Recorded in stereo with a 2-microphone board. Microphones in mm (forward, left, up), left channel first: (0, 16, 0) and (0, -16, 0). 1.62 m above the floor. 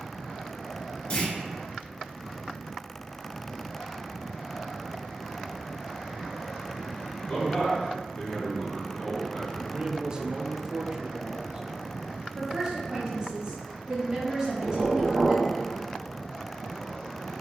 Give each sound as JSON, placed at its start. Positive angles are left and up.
{"t": 1.1, "sound": "a clunk", "side_deg": 30, "distance_m": 1.2}
{"t": 7.3, "sound": "a man speaking", "side_deg": 25, "distance_m": 1.9}
{"t": 9.7, "sound": "a man speaking", "side_deg": -25, "distance_m": 0.5}
{"t": 12.3, "sound": "a woman speaking", "side_deg": -20, "distance_m": 1.6}
{"t": 14.6, "sound": "knocking", "side_deg": -65, "distance_m": 1.4}